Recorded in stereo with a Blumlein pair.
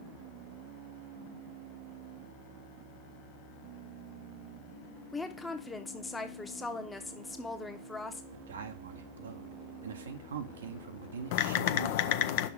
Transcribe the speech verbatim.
We had confidence in Cypher's sullenness and smoldering ferocity. Dialogue had glowed, and a faint hum came from within him.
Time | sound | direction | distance
5.1 | a woman speaking | 10° left | 1.0 m
8.3 | a man speaking | 65° right | 0.6 m
11.3 | typing on a keyboard | 50° left | 0.6 m